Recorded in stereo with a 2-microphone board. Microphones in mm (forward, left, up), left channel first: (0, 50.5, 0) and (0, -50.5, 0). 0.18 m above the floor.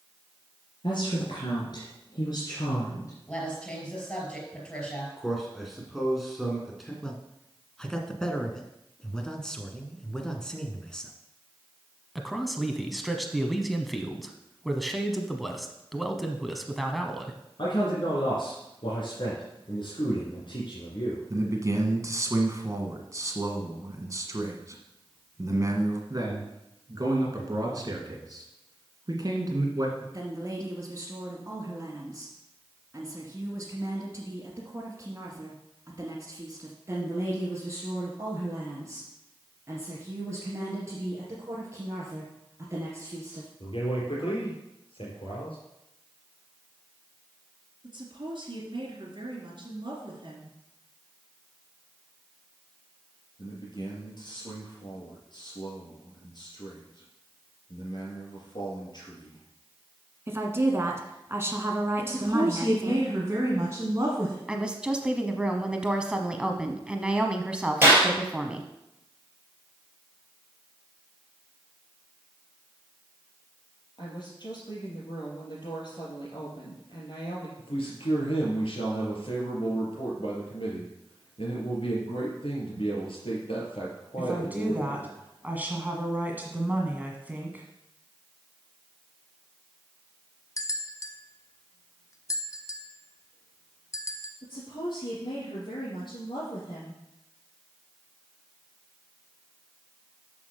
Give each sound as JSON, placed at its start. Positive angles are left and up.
{"t": 0.8, "sound": "a woman speaking", "side_deg": 55, "distance_m": 3.0}
{"t": 3.3, "sound": "a woman speaking", "side_deg": 20, "distance_m": 4.0}
{"t": 5.2, "sound": "a man speaking", "side_deg": 0, "distance_m": 2.5}
{"t": 7.0, "sound": "a man speaking", "side_deg": 5, "distance_m": 1.4}
{"t": 12.2, "sound": "a man speaking", "side_deg": 0, "distance_m": 1.0}
{"t": 17.6, "sound": "a man speaking", "side_deg": 55, "distance_m": 3.0}
{"t": 21.3, "sound": "a man speaking", "side_deg": -35, "distance_m": 1.4}
{"t": 26.1, "sound": "a man speaking", "side_deg": -40, "distance_m": 2.5}
{"t": 30.1, "sound": "a woman speaking", "side_deg": -30, "distance_m": 1.5}
{"t": 36.9, "sound": "a woman speaking", "side_deg": -30, "distance_m": 3.0}
{"t": 43.6, "sound": "a man speaking", "side_deg": 70, "distance_m": 4.0}
{"t": 47.8, "sound": "a woman speaking", "side_deg": -55, "distance_m": 2.5}
{"t": 53.4, "sound": "a man speaking", "side_deg": 50, "distance_m": 4.0}
{"t": 60.3, "sound": "a woman speaking", "side_deg": -25, "distance_m": 1.5}
{"t": 62.0, "sound": "a woman speaking", "side_deg": -30, "distance_m": 1.6}
{"t": 64.5, "sound": "a woman speaking", "side_deg": -10, "distance_m": 1.0}
{"t": 67.8, "sound": "a clap", "side_deg": -25, "distance_m": 4.0}
{"t": 74.0, "sound": "a woman speaking", "side_deg": 50, "distance_m": 4.0}
{"t": 77.6, "sound": "a man speaking", "side_deg": 70, "distance_m": 3.5}
{"t": 84.2, "sound": "a woman speaking", "side_deg": -20, "distance_m": 1.5}
{"t": 90.6, "sound": "a bell", "side_deg": 35, "distance_m": 0.9}
{"t": 94.4, "sound": "a woman speaking", "side_deg": 50, "distance_m": 3.5}